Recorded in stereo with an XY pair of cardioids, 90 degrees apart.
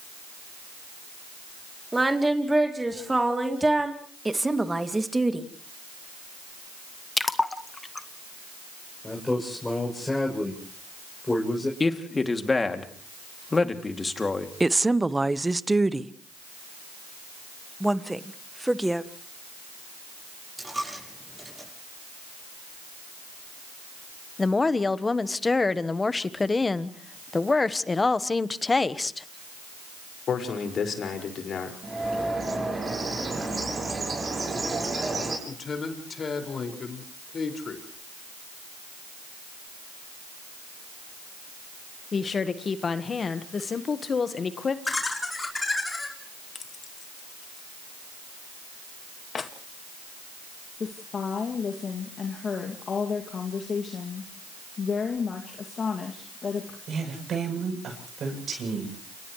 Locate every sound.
1.9 s singing: 15° right, 3 m
4.2 s a woman speaking: 20° right, 2.5 m
7.2 s a splash: 20° left, 1.3 m
9.0 s a man speaking: 15° left, 7.5 m
11.8 s a man speaking: 25° left, 2.5 m
14.6 s a woman speaking: 20° right, 1.1 m
17.8 s a woman speaking: 10° right, 1.4 m
20.6 s a dropped coin: 15° right, 9 m
24.4 s a woman speaking: 25° left, 1.2 m
30.3 s a man speaking: 60° left, 5.5 m
31.8 s a bird: 35° right, 8 m
35.5 s a man speaking: 50° left, 5.5 m
42.1 s a woman speaking: 40° left, 1.5 m
44.9 s laughter: 20° left, 4.5 m
46.5 s keys jangling: 50° left, 1.9 m
50.8 s a woman speaking: 50° left, 2.5 m
56.9 s a woman speaking: 65° right, 8.5 m